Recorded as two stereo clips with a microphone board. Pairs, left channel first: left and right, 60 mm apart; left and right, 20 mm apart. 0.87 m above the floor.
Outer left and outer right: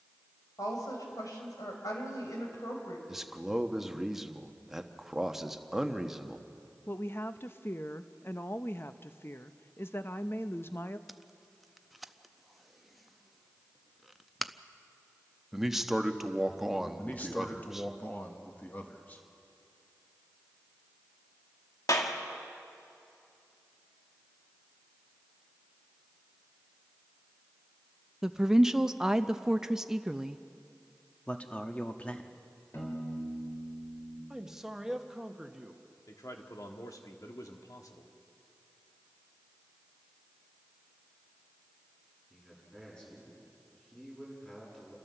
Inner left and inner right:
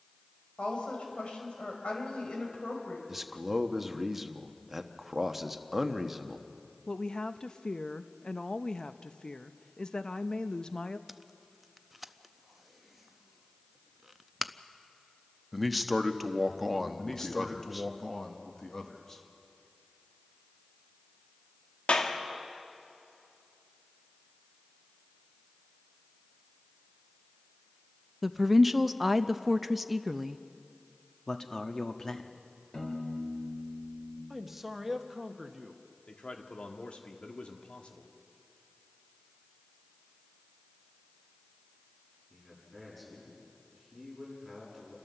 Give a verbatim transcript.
All such questions are utterly inappropriate. This globe is reasonable. That cross is unreasonable. What we have to fear, and all we have to fear, is that I may lose my... And he started to walk on and he started to walk on with the others. The provincials eyed the fortress eagerly. What are your plans? I'm sorry I've conquered you. They tried to put on more speed, but it was impossible. He had fancied he would have to let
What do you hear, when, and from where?
0.6 s a woman speaking: 80° left, 4.5 m
3.1 s a man speaking: 10° right (ahead or behind), 1.1 m
6.9 s a woman speaking: 40° left (ahead or behind), 0.7 m
11.1 s tape being pulled: 5° right (ahead or behind), 0.5 m
15.5 s a man speaking: 5° right (ahead or behind), 1.1 m
17.0 s a man speaking: 25° left (ahead or behind), 1.4 m
21.9 s a clap: 70° left (ahead or behind), 1.8 m
28.2 s a woman speaking: 10° right (ahead or behind), 0.6 m
31.3 s a man speaking: 25° left (ahead or behind), 1.2 m
32.7 s a piano: 40° left (ahead or behind), 4 m
34.3 s a man speaking: 10° right (ahead or behind), 1.3 m
36.1 s a man speaking: 75° left (ahead or behind), 1.9 m
42.3 s a man speaking: 15° left (ahead or behind), 8.5 m